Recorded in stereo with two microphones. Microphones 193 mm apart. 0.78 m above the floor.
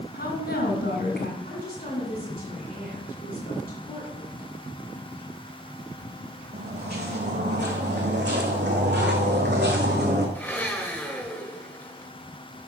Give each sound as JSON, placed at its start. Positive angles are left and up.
{"t": 0.1, "sound": "a woman speaking", "side_deg": 70, "distance_m": 3.5}
{"t": 1.5, "sound": "a woman speaking", "side_deg": 60, "distance_m": 7.0}
{"t": 6.5, "sound": "footsteps", "side_deg": -60, "distance_m": 3.0}
{"t": 10.3, "sound": "a blender", "side_deg": 10, "distance_m": 2.5}